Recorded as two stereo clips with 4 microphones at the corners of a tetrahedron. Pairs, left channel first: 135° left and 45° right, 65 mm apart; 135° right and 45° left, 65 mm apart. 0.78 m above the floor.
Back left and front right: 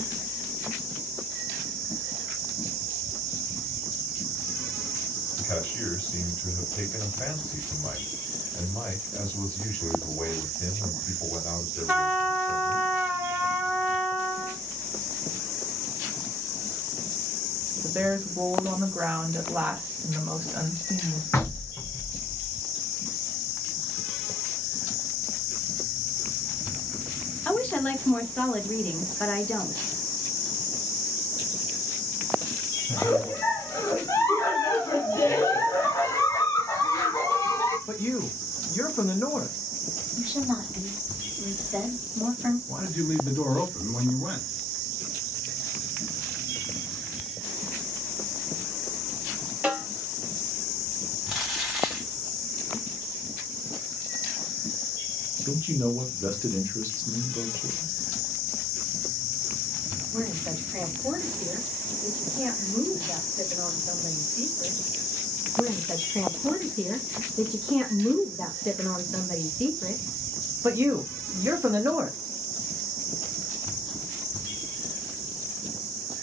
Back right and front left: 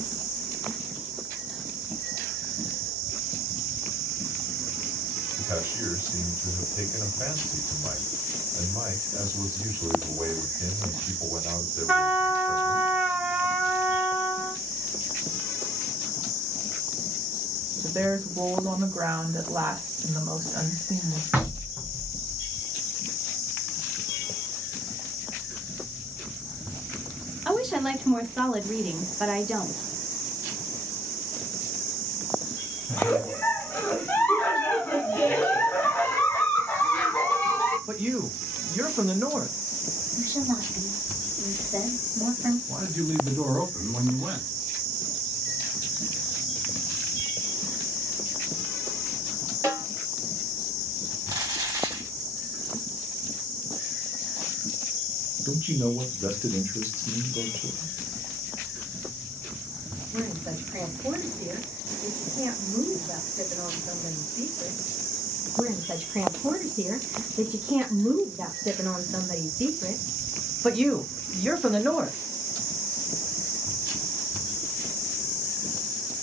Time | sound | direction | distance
5.4 | a man speaking | 75° left | 1.9 m
11.9 | a trumpet | straight ahead | 0.7 m
17.8 | a woman speaking | 15° left | 0.7 m
21.3 | knocking | 100° left | 1.1 m
27.4 | a woman speaking | 120° left | 0.7 m
32.9 | a giggle | 165° left | 1.0 m
37.9 | a man speaking | 105° left | 0.6 m
40.2 | a woman speaking | 35° left | 1.8 m
42.7 | a man speaking | 100° left | 1.0 m
49.6 | a snare drum | 20° left | 1.8 m
51.3 | crumpling | 45° left | 1.4 m
55.5 | a man speaking | 5° right | 0.8 m
60.1 | a woman speaking | 50° left | 1.7 m
65.6 | a woman speaking | 65° left | 0.9 m
70.6 | a man speaking | 50° right | 0.7 m